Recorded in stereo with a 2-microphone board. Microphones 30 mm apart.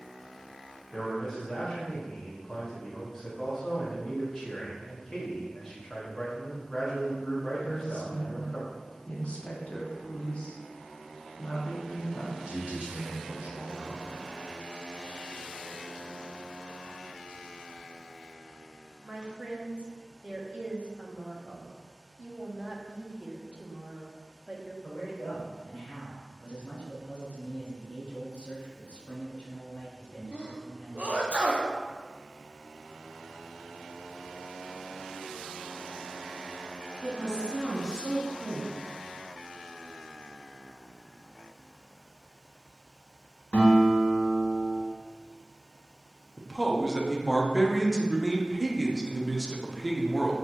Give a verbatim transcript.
There were Missus Asher and Nikki, inclined to be homesick also, and in need of cheering, and Katie, as she tried to brighten, gradually grew bright herself and recovered. The inspector of police, loving me much. Jesus' name. My friends, there is a motto. You will not be here tomorrow, but you're but where to go and how was as much of a puzzle to me as the age-old search for the spring of eternal life has been for us. It was sound so clear. The Pope was that the barbarians had remained pagans in the midst of a pagan world.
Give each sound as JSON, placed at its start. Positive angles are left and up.
{"t": 0.9, "sound": "a man speaking", "side_deg": 15, "distance_m": 0.8}
{"t": 7.6, "sound": "a woman speaking", "side_deg": 50, "distance_m": 0.8}
{"t": 12.4, "sound": "a man speaking", "side_deg": -40, "distance_m": 0.7}
{"t": 19.0, "sound": "a woman speaking", "side_deg": -40, "distance_m": 0.6}
{"t": 24.8, "sound": "a man speaking", "side_deg": 65, "distance_m": 1.6}
{"t": 30.3, "sound": "a sneeze", "side_deg": -45, "distance_m": 0.6}
{"t": 37.0, "sound": "a woman speaking", "side_deg": -20, "distance_m": 1.4}
{"t": 43.5, "sound": "a guitar", "side_deg": 50, "distance_m": 1.2}
{"t": 46.4, "sound": "a man speaking", "side_deg": 0, "distance_m": 0.5}